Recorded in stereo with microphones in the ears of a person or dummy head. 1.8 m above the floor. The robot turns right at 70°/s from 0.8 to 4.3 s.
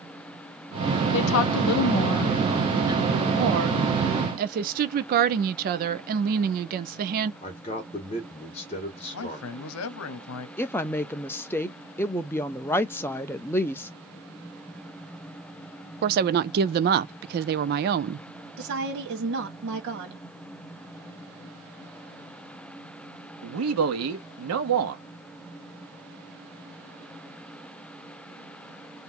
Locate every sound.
1.1 s a woman speaking: 85° left, 0.7 m; by 7.3 s 55° right, 0.7 m
7.4 s a man speaking: 40° left (ahead or behind), 1.8 m
9.1 s a man speaking: 75° left (ahead or behind), 0.9 m
10.6 s a woman speaking: 20° left (ahead or behind), 0.6 m
16.0 s a woman speaking: 50° right (ahead or behind), 0.6 m
18.6 s a woman speaking: 60° right (ahead or behind), 1.5 m
23.4 s a man speaking: 85° right, 1.1 m